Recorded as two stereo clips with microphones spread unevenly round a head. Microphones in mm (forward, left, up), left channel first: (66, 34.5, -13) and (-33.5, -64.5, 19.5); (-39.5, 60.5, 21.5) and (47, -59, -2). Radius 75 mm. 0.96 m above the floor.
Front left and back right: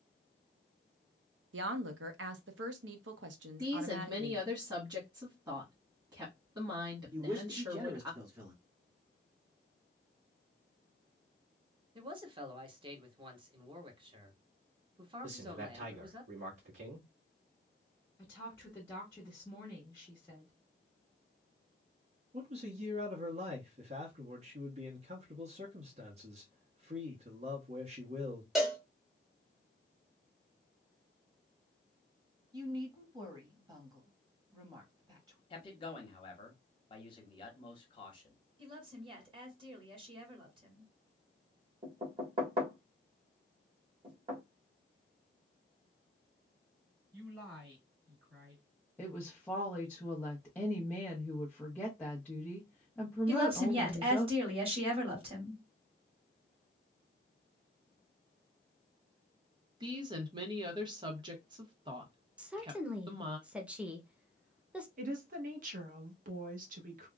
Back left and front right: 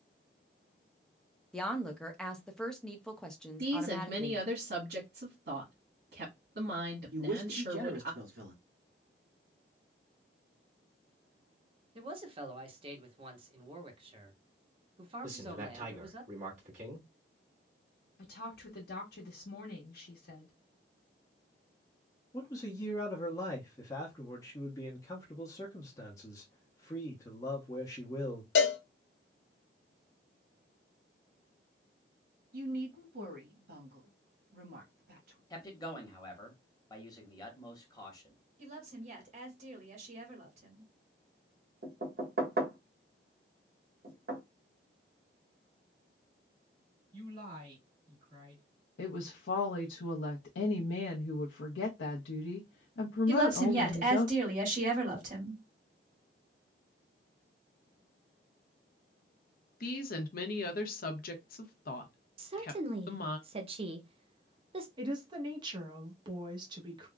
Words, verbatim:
The onlooker asked the first needful questions. These and many other subjects of thought kept the mind of you Nan Sherwood up. There was a fellow I stayed with once in Warwickshire, who farmed his own land. Listen to that tiger, was up... remarked the king. I talked with the doctor this morning, she said. What was a year out of her life, if afterwards she would be in comfortable circumstances, free to love where she will? You needn't worry, Bungle, remarked Patchwork. Kept it going, however, by using the utmost caution. He loves him yet as dearly as she ever loved him. You lie, he cried. It was folly to elect any man who would forget that duty and promote. He loves him yet as dearly as she ever loved him. These and many other subjects of thought. Certainly, said she. This it is the nature of boys to be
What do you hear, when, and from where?
1.5 s a woman speaking: 145° right, 0.6 m
3.6 s a woman speaking: 65° right, 1.5 m
7.1 s a man speaking: 70° right, 1.8 m
11.9 s a man speaking: 75° right, 0.9 m
15.2 s a man speaking: 95° right, 1.7 m
18.2 s a woman speaking: 110° left, 1.0 m
22.3 s a man speaking: 165° right, 0.8 m
28.6 s a cowbell: 140° left, 1.0 m
32.5 s a woman speaking: 70° right, 1.3 m
35.5 s a man speaking: 60° left, 1.1 m
38.6 s a woman speaking: 75° right, 1.4 m
41.8 s knocking: 80° right, 1.4 m
47.1 s a woman speaking: 115° right, 2.5 m
49.0 s a woman speaking: 125° left, 0.6 m
53.3 s a woman speaking: 80° right, 1.9 m
59.8 s a woman speaking: 160° left, 0.7 m
62.4 s a woman speaking: 40° right, 0.7 m
65.0 s a woman speaking: 105° right, 0.8 m